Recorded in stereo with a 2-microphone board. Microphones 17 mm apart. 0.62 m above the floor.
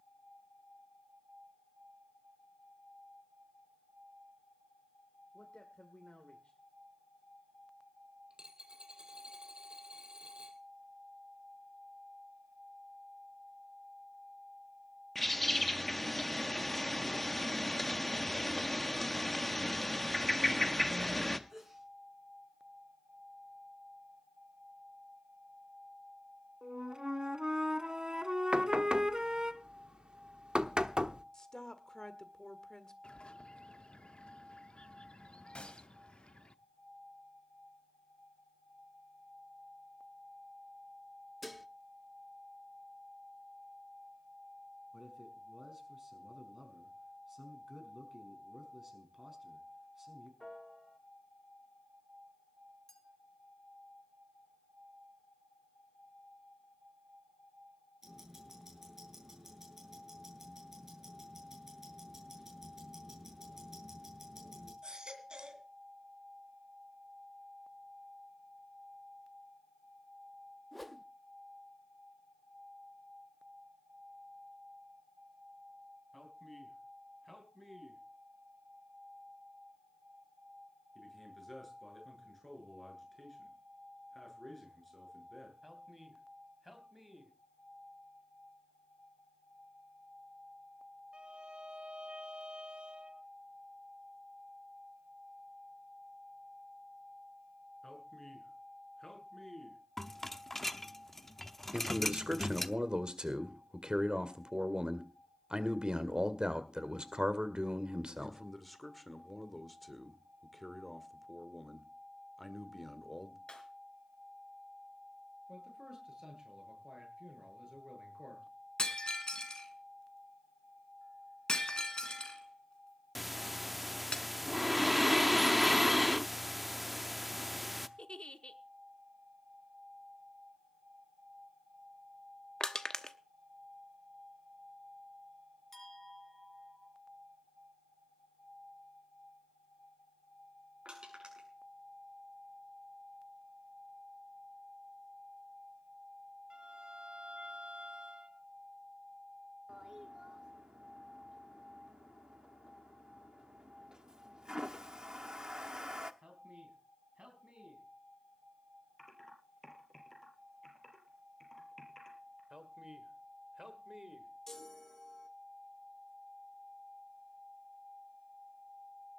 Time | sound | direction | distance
5.3 | a man speaking | 60° left (ahead or behind) | 2.5 m
8.3 | a dropped coin | 45° right (ahead or behind) | 1.9 m
15.2 | a bird | 5° left (ahead or behind) | 1.2 m
21.5 | a sneeze | 20° right (ahead or behind) | 8.5 m
26.6 | a flute | 35° right (ahead or behind) | 1.3 m
28.5 | knocking | 60° right (ahead or behind) | 1.1 m
31.3 | a woman speaking | 35° left (ahead or behind) | 1.7 m
33.0 | a bird | 55° left (ahead or behind) | 0.7 m
35.5 | a gunshot | 80° left | 1.7 m
41.4 | dishes clattering | 5° right (ahead or behind) | 0.7 m
44.9 | a man speaking | 20° right (ahead or behind) | 5 m
50.4 | a piano | 10° left (ahead or behind) | 1.7 m
52.9 | a clink | 20° left (ahead or behind) | 4 m
58.0 | ticking | 20° right (ahead or behind) | 9.5 m
64.8 | a baby crying | 50° right (ahead or behind) | 2.5 m
70.7 | a whoosh | 5° right (ahead or behind) | 0.8 m
76.1 | a man speaking | 5° left (ahead or behind) | 5 m
81.0 | a man speaking | 10° left (ahead or behind) | 8.5 m
85.6 | a man speaking | 5° right (ahead or behind) | 5 m
91.1 | a violin | 75° right (ahead or behind) | 1.4 m
97.8 | a man speaking | 20° left (ahead or behind) | 7 m
100.0 | a rattle | 10° left (ahead or behind) | 0.8 m
101.7 | a man speaking | 55° right (ahead or behind) | 2 m
108.2 | a man speaking | centre (ahead or behind) | 2 m
113.5 | breaking glass | 50° left (ahead or behind) | 4.5 m
115.5 | a man speaking | 30° right (ahead or behind) | 9 m
118.8 | breaking glass | 50° left (ahead or behind) | 2.5 m
123.2 | breathing | 10° right (ahead or behind) | 0.7 m
128.0 | a giggle | 65° left (ahead or behind) | 0.8 m
132.6 | crushing | 30° left (ahead or behind) | 1.0 m
135.7 | a clink | 15° left (ahead or behind) | 4.5 m
140.8 | crushing | 70° right (ahead or behind) | 7 m
146.5 | a violin | 65° right (ahead or behind) | 1.5 m
149.7 | a toilet flushing | 45° right (ahead or behind) | 1.0 m
156.2 | a man speaking | 75° right (ahead or behind) | 4.5 m
159.0 | typing on a keyboard | 20° left (ahead or behind) | 5 m
162.5 | a man speaking | 30° right (ahead or behind) | 3 m
164.5 | a chime | 20° left (ahead or behind) | 1.1 m